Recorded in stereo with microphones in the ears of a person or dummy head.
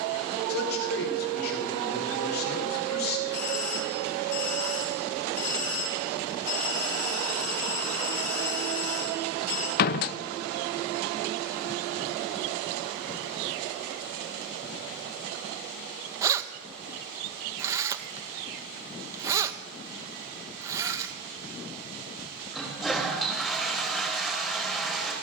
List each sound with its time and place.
0.5 s a man speaking: 80° left, 4 m
3.3 s a doorbell: 70° left (ahead or behind), 7.5 m
9.8 s a door slam: 50° left (ahead or behind), 0.5 m
16.2 s keys jangling: 20° right (ahead or behind), 0.5 m
22.5 s a toilet flushing: centre (ahead or behind), 3 m